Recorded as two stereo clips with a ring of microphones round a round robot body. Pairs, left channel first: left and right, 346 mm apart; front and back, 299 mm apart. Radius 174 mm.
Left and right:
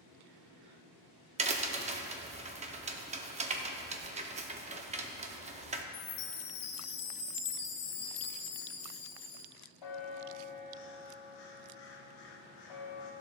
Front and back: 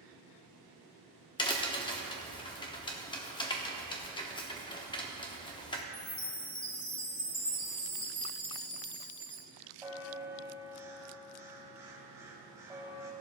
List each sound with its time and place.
1.4 s a crack: 50° right, 0.8 m
5.9 s a chime: 70° left, 2.5 m
9.8 s a bell: 100° left, 2.5 m